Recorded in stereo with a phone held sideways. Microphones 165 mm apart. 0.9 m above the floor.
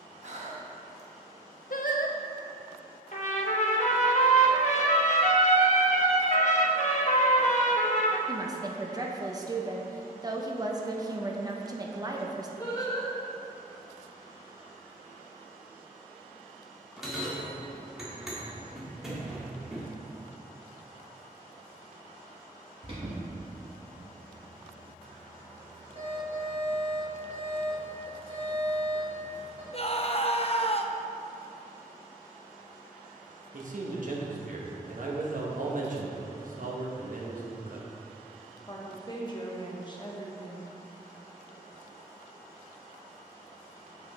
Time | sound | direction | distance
0.2 | breathing | 50° right (ahead or behind) | 1.0 m
1.7 | singing | 65° left (ahead or behind) | 0.6 m
3.1 | a trumpet | 50° left (ahead or behind) | 0.8 m
8.3 | a woman speaking | 25° right (ahead or behind) | 0.7 m
12.6 | singing | 25° left (ahead or behind) | 1.6 m
17.0 | a bell | centre (ahead or behind) | 1.5 m
22.8 | an alarm | 40° right (ahead or behind) | 2 m
29.7 | a scream | 40° left (ahead or behind) | 0.6 m
33.5 | a man speaking | 60° right (ahead or behind) | 1.2 m
38.7 | a woman speaking | 30° left (ahead or behind) | 1.1 m